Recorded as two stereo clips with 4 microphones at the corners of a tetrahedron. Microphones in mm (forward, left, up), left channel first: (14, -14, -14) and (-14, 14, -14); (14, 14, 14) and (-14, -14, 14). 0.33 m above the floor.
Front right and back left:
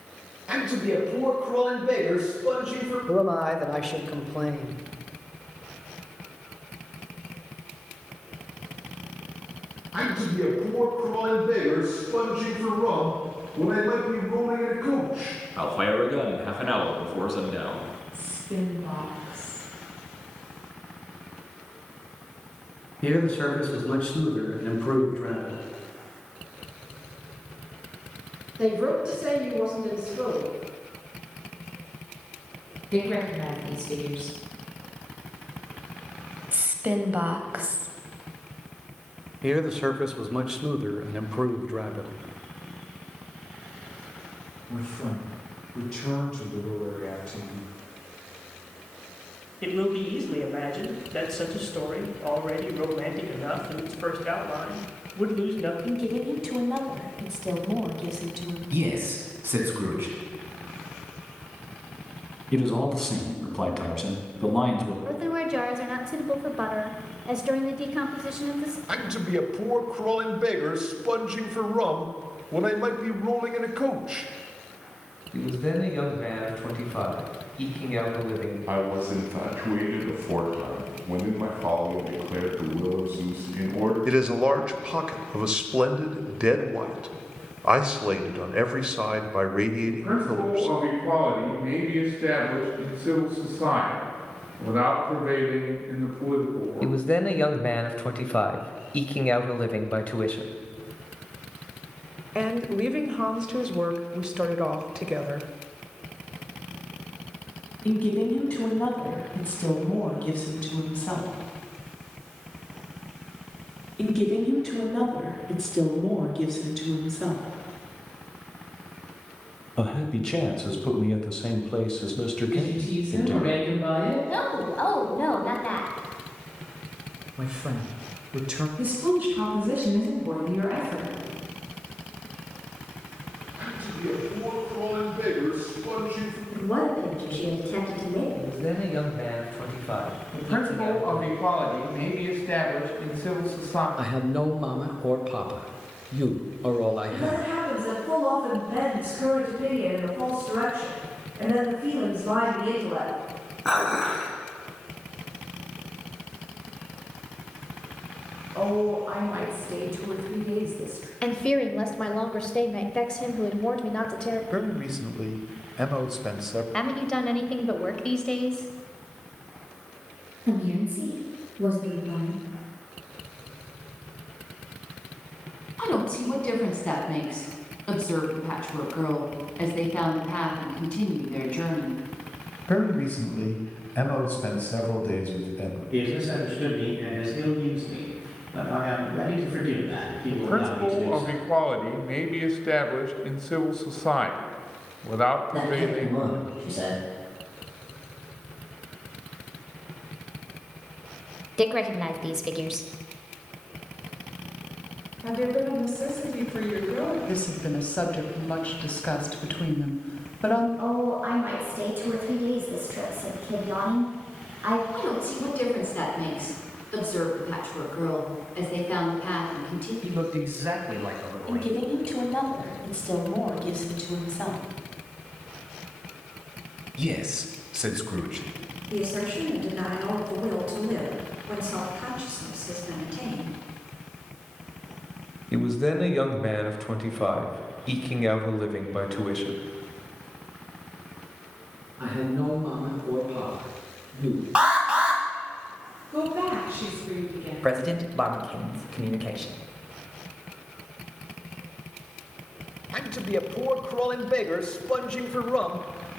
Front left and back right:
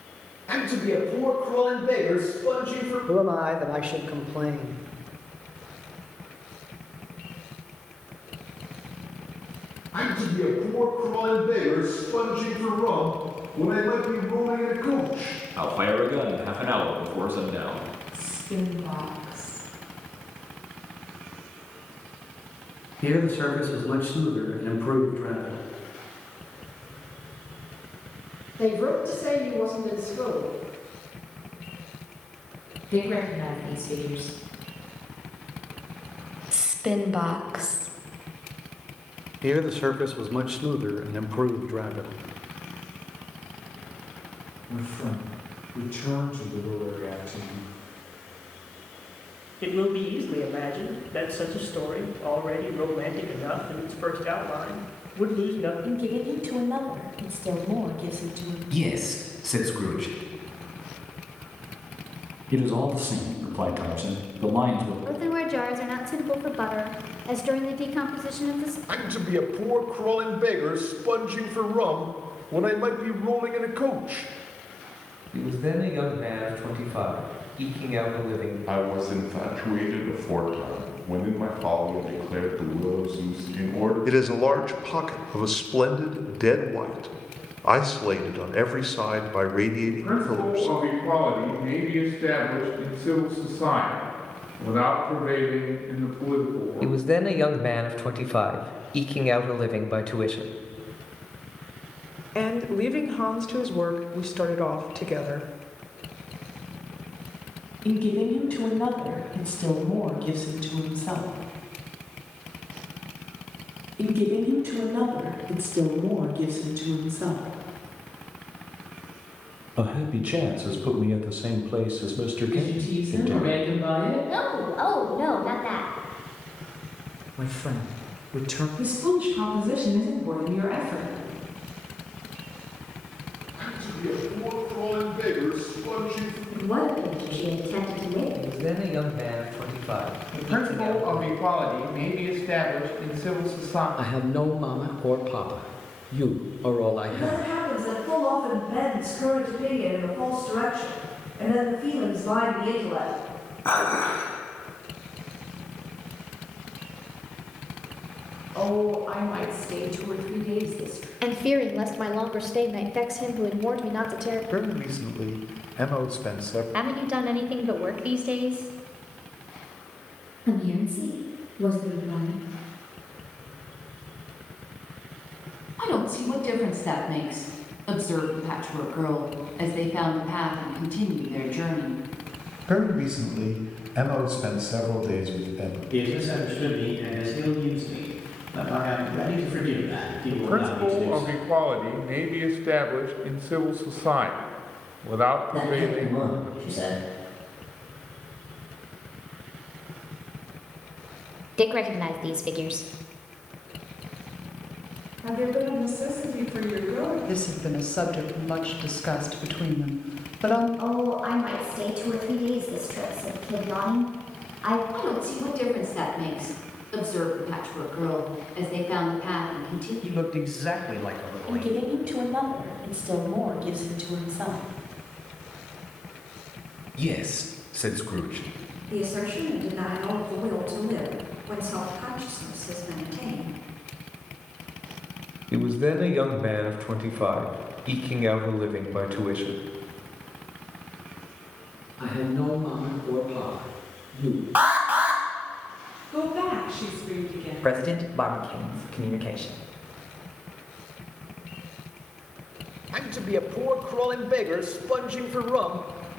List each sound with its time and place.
0.5 s a man speaking: 65° left, 5.5 m; by 3.0 s 60° left, 7 m
3.1 s a man speaking: 135° right, 1.2 m
9.9 s a man speaking: 55° left, 3 m
15.6 s a man speaking: 135° right, 2.5 m
18.1 s a woman speaking: 160° left, 5 m
23.0 s a man speaking: 15° left, 3 m
28.6 s a woman speaking: 70° left, 3.5 m
32.9 s a woman speaking: 20° left, 4.5 m
36.5 s a woman speaking: 155° left, 1.3 m
39.4 s a man speaking: 175° left, 0.9 m
44.7 s a man speaking: 30° left, 6 m
49.6 s a man speaking: 25° left, 1.8 m
55.8 s a woman speaking: 150° right, 2 m
58.7 s a man speaking: 130° left, 2.5 m
62.5 s a man speaking: 125° right, 2.5 m
65.0 s a woman speaking: 110° left, 0.8 m
68.9 s a man speaking: 160° right, 1.2 m
75.3 s a man speaking: 105° right, 3 m
78.7 s a man speaking: 150° left, 2.5 m
84.0 s a man speaking: 110° left, 1.0 m
89.8 s a man speaking: 85° left, 5 m
96.8 s a man speaking: 10° right, 1.1 m
102.3 s a woman speaking: 95° left, 1.1 m
107.8 s a woman speaking: 5° right, 2.5 m
114.0 s a woman speaking: 135° right, 4 m
119.8 s a man speaking: 110° right, 1.3 m
122.5 s a woman speaking: 15° left, 6 m
124.3 s a woman speaking: 5° right, 1.9 m
127.4 s a man speaking: 105° left, 1.1 m
128.8 s a woman speaking: 175° left, 4 m
133.6 s a man speaking: 95° left, 5 m
136.5 s a woman speaking: 5° left, 4 m
138.3 s a man speaking: 75° right, 1.5 m
140.3 s a man speaking: 5° right, 2.5 m
144.0 s a man speaking: 75° left, 1.0 m
147.1 s a woman speaking: 90° left, 3.5 m
153.7 s dishes clattering: 40° left, 2 m
158.6 s a woman speaking: 110° left, 3 m
161.2 s a woman speaking: 60° right, 0.9 m
164.5 s a man speaking: 60° left, 1.1 m
166.7 s a woman speaking: 105° right, 1.4 m
170.5 s a woman speaking: 90° left, 4.5 m
175.8 s a woman speaking: 10° left, 3 m
182.7 s a man speaking: 70° right, 2.5 m
185.9 s a man speaking: 70° left, 5 m
190.3 s a man speaking: 115° right, 1.2 m
195.5 s a man speaking: 55° left, 7 m
201.6 s a woman speaking: 160° right, 1.1 m
205.2 s a woman speaking: 125° right, 4 m
207.3 s a woman speaking: 5° right, 1.6 m
210.8 s a woman speaking: 165° left, 3.5 m
214.9 s a woman speaking: straight ahead, 3.5 m
220.0 s a man speaking: 125° left, 1.8 m
221.5 s a woman speaking: 90° right, 2.5 m
227.0 s a man speaking: 65° left, 1.4 m
228.9 s a woman speaking: 165° right, 4 m
235.5 s a man speaking: 130° right, 1.6 m
242.0 s a man speaking: 100° left, 4.5 m
244.6 s an alarm: 170° right, 1.9 m
246.1 s a woman speaking: 125° left, 4 m
247.6 s a man speaking: 60° left, 1.6 m
252.9 s a man speaking: 95° right, 1.0 m